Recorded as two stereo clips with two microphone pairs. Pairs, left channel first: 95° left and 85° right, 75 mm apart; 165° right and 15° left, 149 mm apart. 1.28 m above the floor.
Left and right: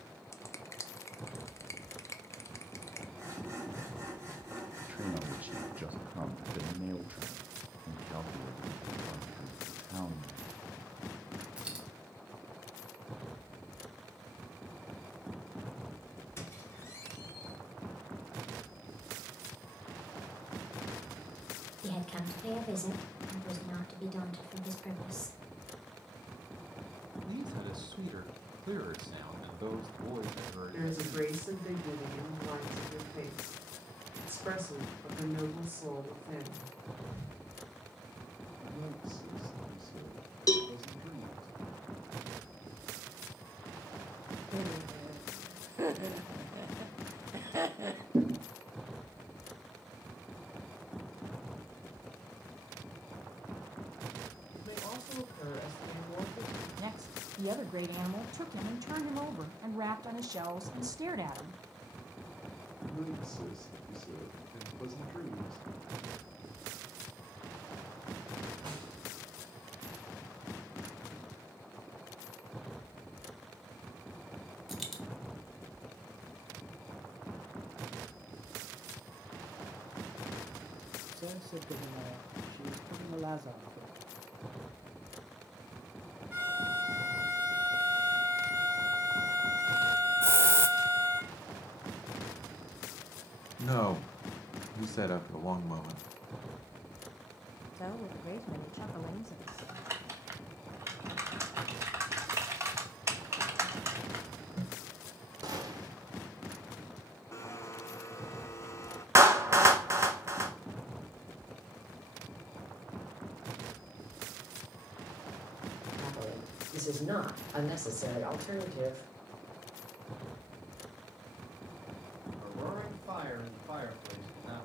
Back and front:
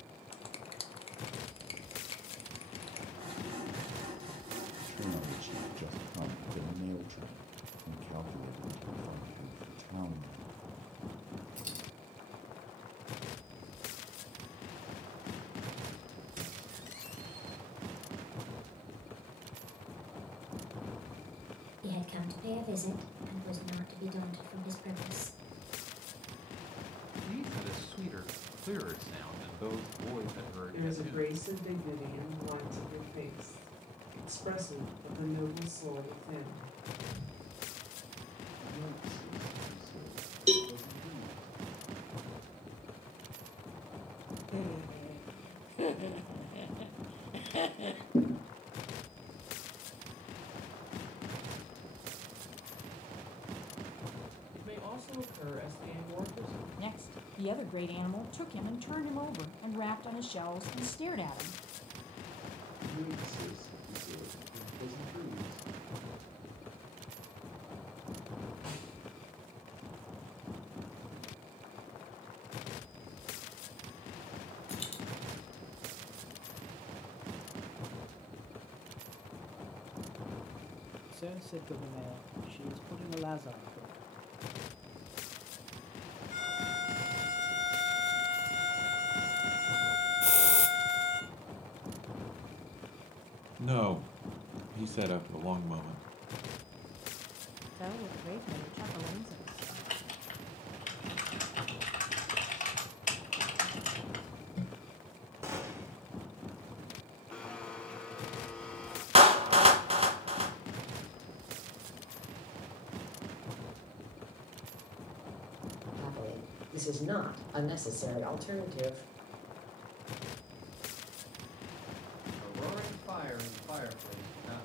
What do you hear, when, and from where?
0.3 s a finger snap: 140° left, 0.5 m
3.2 s sawing: 40° right, 2 m
4.8 s a man speaking: 20° right, 0.8 m
11.6 s a dropped coin: 10° right, 1.6 m
16.4 s a squeak: 35° left, 1.5 m
21.8 s a woman speaking: 10° left, 2.0 m
27.3 s a man speaking: 70° right, 1.1 m
30.7 s a woman speaking: 25° right, 2.5 m
37.0 s a thud: 30° right, 2.5 m
38.6 s a man speaking: 105° right, 2.5 m
40.5 s a cowbell: 50° left, 0.9 m
44.5 s laughter: 130° right, 0.8 m
48.1 s a thud: 100° right, 4 m
54.5 s a woman speaking: 60° left, 1.5 m
56.8 s a woman speaking: 115° right, 0.8 m
62.8 s a man speaking: 10° left, 1.9 m
68.6 s a snare drum: 80° right, 3 m
74.7 s a dropped coin: 175° right, 1.3 m
81.1 s a man speaking: 75° right, 0.9 m
86.3 s a violin: 150° right, 1.3 m
90.2 s a hiss: 140° right, 0.6 m
93.6 s a man speaking: 55° left, 0.8 m
97.8 s a woman speaking: 75° left, 0.5 m
99.5 s typing on a keyboard: 140° right, 0.9 m
105.4 s a gunshot: 60° right, 1.1 m
107.3 s a blender: 110° left, 0.7 m
109.2 s a clap: 35° right, 1.1 m
116.0 s a woman speaking: 50° right, 2.5 m
122.4 s a man speaking: 100° right, 2.5 m